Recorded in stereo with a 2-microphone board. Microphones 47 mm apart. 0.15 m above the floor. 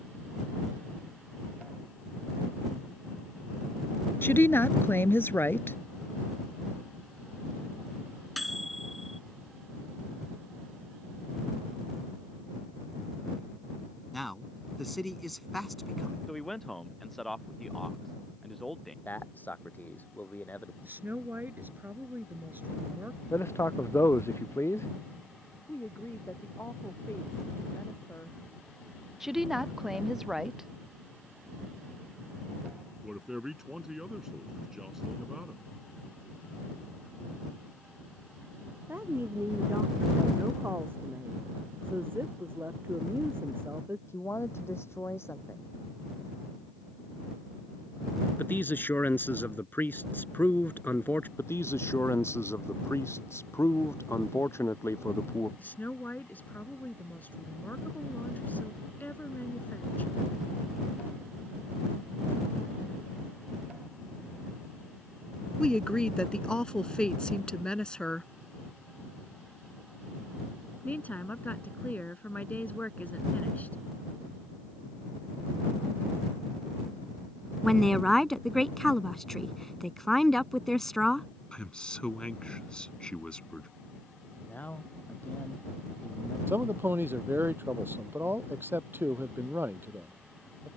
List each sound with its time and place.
4.2 s a woman speaking: 55° left (ahead or behind)
8.4 s a microwave: centre (ahead or behind)
14.1 s a man speaking: centre (ahead or behind)
16.3 s a man speaking: 5° left (ahead or behind)
19.1 s a man speaking: 45° left (ahead or behind)
20.8 s a woman speaking: 50° right (ahead or behind)
23.3 s a man speaking: 75° left (ahead or behind)
25.7 s a woman speaking: 60° left (ahead or behind)
29.2 s a woman speaking: 10° right (ahead or behind)
33.0 s a man speaking: 10° right (ahead or behind)
38.9 s a woman speaking: 55° right (ahead or behind)
44.1 s a woman speaking: 70° left (ahead or behind)
48.4 s a man speaking: 50° left (ahead or behind)
51.4 s a man speaking: 75° left (ahead or behind)
55.6 s a woman speaking: 40° left (ahead or behind)
65.6 s a woman speaking: 20° left (ahead or behind)
70.8 s a woman speaking: 40° left (ahead or behind)
77.6 s a woman speaking: 5° left (ahead or behind)
81.5 s a man speaking: 20° left (ahead or behind)
84.5 s a man speaking: 40° left (ahead or behind)
86.5 s a man speaking: 55° right (ahead or behind)